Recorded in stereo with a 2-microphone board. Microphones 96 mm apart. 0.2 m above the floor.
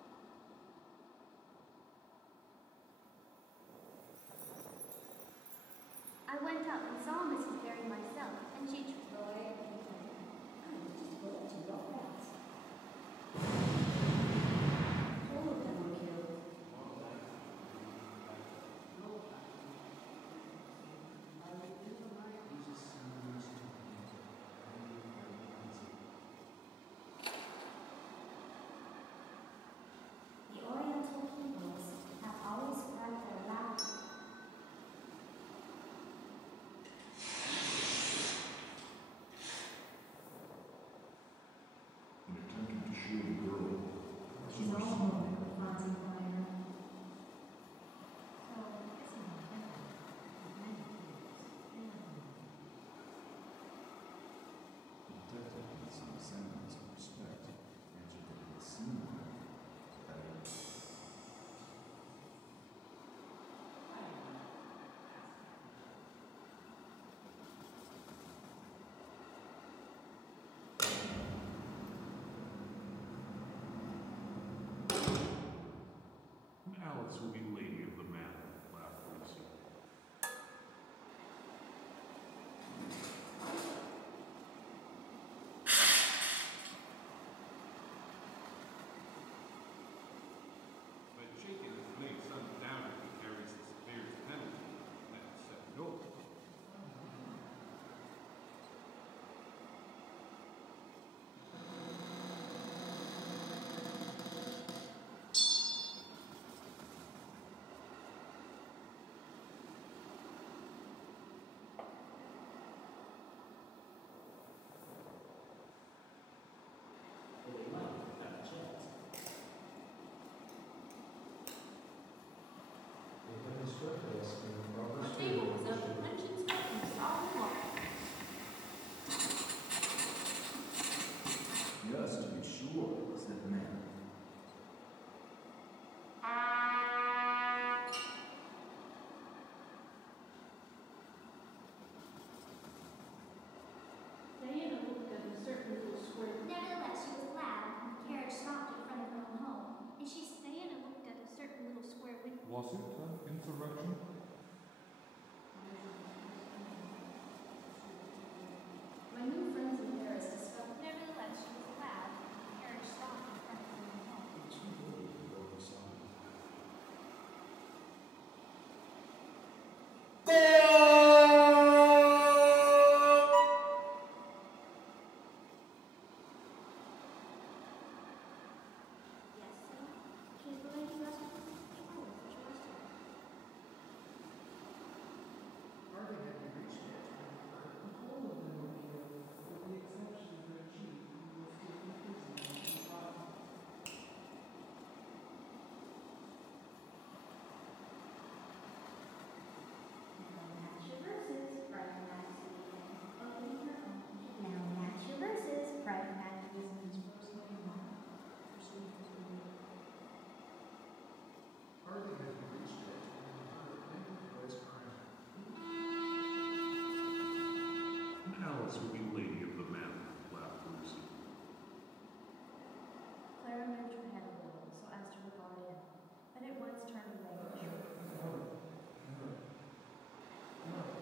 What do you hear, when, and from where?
4.2 s keys jangling: 50° right (ahead or behind), 2.5 m
6.3 s a woman speaking: 10° right (ahead or behind), 1.1 m
9.1 s a woman speaking: 30° right (ahead or behind), 2.5 m
13.3 s an explosion: 75° left (ahead or behind), 4 m
15.1 s a woman speaking: 40° right (ahead or behind), 4 m
16.6 s a man speaking: 55° right (ahead or behind), 3.5 m
18.9 s a man speaking: 45° left (ahead or behind), 2 m
22.5 s a man speaking: 5° left (ahead or behind), 3 m
27.2 s a splash: 70° left (ahead or behind), 0.5 m
30.5 s a woman speaking: 60° right (ahead or behind), 3.5 m
33.8 s a bell: 5° right (ahead or behind), 1.8 m
36.8 s tearing paper: 40° right (ahead or behind), 4 m
42.3 s a man speaking: 20° left (ahead or behind), 2.5 m
44.5 s a woman speaking: 60° left (ahead or behind), 2.5 m
48.4 s a woman speaking: 20° left (ahead or behind), 1.6 m
55.1 s a man speaking: 35° right (ahead or behind), 1.6 m
60.5 s a chime: 25° right (ahead or behind), 2.0 m
63.8 s a woman speaking: 55° left (ahead or behind), 2.5 m
70.8 s a door slam: 40° left (ahead or behind), 1.4 m
76.7 s a man speaking: 20° right (ahead or behind), 1.5 m
80.2 s dishes clattering: 25° right (ahead or behind), 0.7 m
82.6 s a splash: 50° left (ahead or behind), 1.5 m
85.7 s crushing: 20° right (ahead or behind), 0.6 m
91.2 s a man speaking: 30° right (ahead or behind), 1.4 m
96.5 s a man speaking: centre (ahead or behind), 2.5 m
101.4 s a cupboard door: 45° left (ahead or behind), 1.0 m
105.3 s a bell: 70° left (ahead or behind), 1.3 m
111.8 s tapping: centre (ahead or behind), 0.9 m
117.4 s a man speaking: 65° left (ahead or behind), 3 m
119.1 s a camera shutter: 25° right (ahead or behind), 1.9 m
123.3 s a man speaking: 50° left (ahead or behind), 2 m
125.0 s a woman speaking: 45° right (ahead or behind), 1.9 m
126.5 s writing: 10° right (ahead or behind), 1.1 m
131.8 s a man speaking: 30° left (ahead or behind), 1.8 m
136.2 s a trumpet: 10° right (ahead or behind), 1.8 m
137.9 s a clink: 45° right (ahead or behind), 3 m
144.4 s a woman speaking: 5° right (ahead or behind), 3 m
146.4 s a woman speaking: centre (ahead or behind), 1.7 m
150.4 s a woman speaking: 10° left (ahead or behind), 1.5 m
152.4 s a man speaking: 15° right (ahead or behind), 1.0 m
155.5 s a woman speaking: 50° right (ahead or behind), 3 m
159.1 s a woman speaking: 15° left (ahead or behind), 3 m
160.8 s a woman speaking: 15° right (ahead or behind), 1.4 m
164.3 s a man speaking: 55° right (ahead or behind), 3 m
170.3 s a shout: 15° right (ahead or behind), 1.1 m
173.3 s a violin: 10° left (ahead or behind), 1.2 m
179.3 s a woman speaking: 5° right (ahead or behind), 2 m
185.9 s a man speaking: 40° left (ahead or behind), 3 m
187.8 s a woman speaking: 65° right (ahead or behind), 3 m
192.4 s keys jangling: 25° left (ahead or behind), 0.8 m
193.8 s a finger snap: 25° right (ahead or behind), 1.4 m
200.2 s a woman speaking: 20° right (ahead or behind), 2 m
204.4 s a woman speaking: 25° left (ahead or behind), 1.0 m
206.4 s a woman speaking: 65° left (ahead or behind), 3 m
211.8 s a man speaking: 50° left (ahead or behind), 2.5 m
215.6 s a violin: 55° right (ahead or behind), 0.6 m
218.2 s a man speaking: 10° left (ahead or behind), 1.7 m
223.4 s a woman speaking: 15° left (ahead or behind), 1.6 m
227.3 s a cough: 45° right (ahead or behind), 1.9 m